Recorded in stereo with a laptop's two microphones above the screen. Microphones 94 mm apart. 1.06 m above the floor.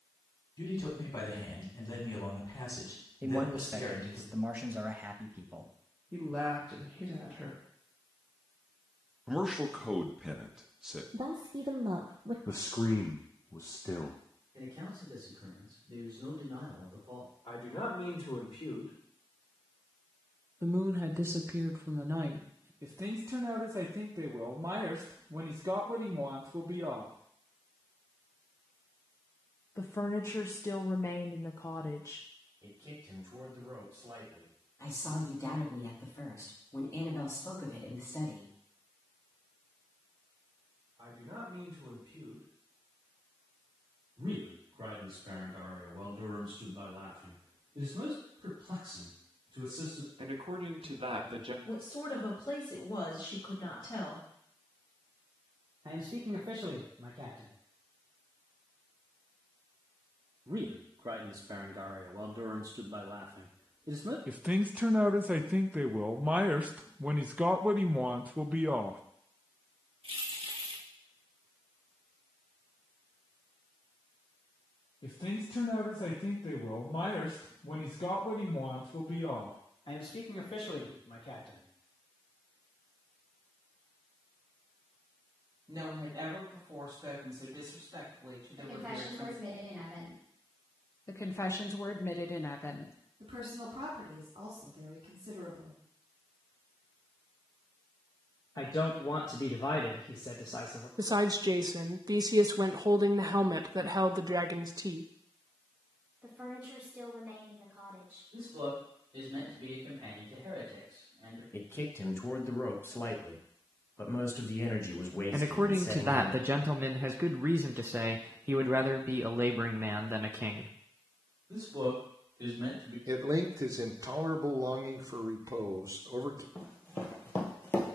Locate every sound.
0.6 s a man speaking: 50° left (ahead or behind), 3 m
3.2 s a man speaking: 20° right (ahead or behind), 1.1 m
6.1 s a woman speaking: 15° right (ahead or behind), 1.0 m
9.3 s a man speaking: 5° right (ahead or behind), 0.7 m
11.1 s a woman speaking: 55° right (ahead or behind), 0.6 m
12.5 s a man speaking: 35° left (ahead or behind), 0.6 m
14.5 s a man speaking: 40° right (ahead or behind), 3 m
17.5 s a man speaking: 80° left, 2.5 m
20.6 s a woman speaking: 25° right (ahead or behind), 0.9 m
22.8 s a man speaking: 35° right (ahead or behind), 0.9 m
29.8 s a woman speaking: 30° left (ahead or behind), 0.5 m
32.6 s a man speaking: 35° right (ahead or behind), 3 m
34.8 s a woman speaking: 30° left (ahead or behind), 1.3 m
41.0 s a man speaking: 40° right (ahead or behind), 3.5 m
44.2 s a man speaking: 55° right (ahead or behind), 2.5 m
50.2 s a man speaking: 75° right (ahead or behind), 1.0 m
51.6 s a woman speaking: 50° left (ahead or behind), 1.9 m
55.9 s a man speaking: 55° right (ahead or behind), 0.9 m
60.5 s a man speaking: 45° right (ahead or behind), 0.8 m
64.3 s a man speaking: 15° right (ahead or behind), 0.5 m
70.0 s keys jangling: 75° right (ahead or behind), 1.1 m
75.0 s a man speaking: 75° left (ahead or behind), 1.2 m
79.9 s a man speaking: 70° left (ahead or behind), 2.0 m
85.7 s a woman speaking: 40° right (ahead or behind), 2.5 m
88.6 s a woman speaking: 10° right (ahead or behind), 2 m
91.1 s a woman speaking: 30° left (ahead or behind), 0.6 m
93.2 s a woman speaking: 80° right, 2.5 m
98.6 s a man speaking: 45° left (ahead or behind), 1.0 m
101.0 s a woman speaking: 40° right (ahead or behind), 0.6 m
106.2 s a woman speaking: 20° right (ahead or behind), 1.7 m
108.3 s a man speaking: 65° right (ahead or behind), 3.5 m
111.5 s a man speaking: 25° left (ahead or behind), 0.7 m
115.3 s a man speaking: 25° right (ahead or behind), 0.5 m
121.5 s a man speaking: 40° right (ahead or behind), 1.9 m
123.1 s a man speaking: 35° right (ahead or behind), 0.9 m
126.5 s running footsteps: 15° left (ahead or behind), 1.4 m; by 128.0 s 25° left (ahead or behind), 1.1 m